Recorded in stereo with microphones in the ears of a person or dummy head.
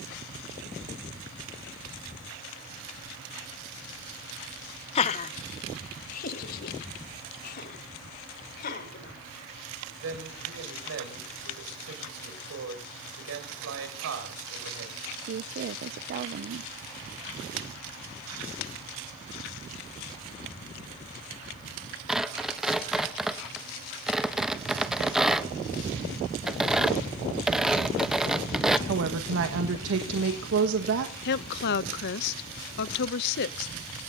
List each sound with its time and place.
5.0 s laughter: 40° left (ahead or behind), 0.9 m; by 9.2 s 60° left (ahead or behind), 5 m
10.0 s a man speaking: 85° right, 6.5 m
15.3 s a woman speaking: 45° right (ahead or behind), 0.5 m
22.1 s tearing paper: 5° right (ahead or behind), 1.0 m
28.9 s a woman speaking: 80° right, 1.6 m
31.2 s a woman speaking: 60° left (ahead or behind), 0.7 m